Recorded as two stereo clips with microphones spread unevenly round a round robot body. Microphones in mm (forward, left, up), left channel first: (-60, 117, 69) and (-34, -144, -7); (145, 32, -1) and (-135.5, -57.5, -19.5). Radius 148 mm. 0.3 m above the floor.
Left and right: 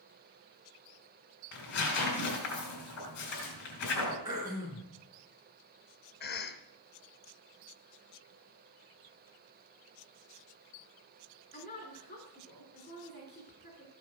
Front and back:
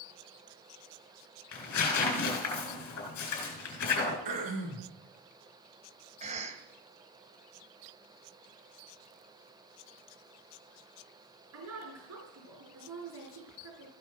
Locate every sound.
1.5 s tearing paper: 55° left, 4 m
4.2 s throat clearing: 155° right, 4 m
6.2 s a cough: 150° left, 1.2 m
11.5 s a woman speaking: 165° left, 4 m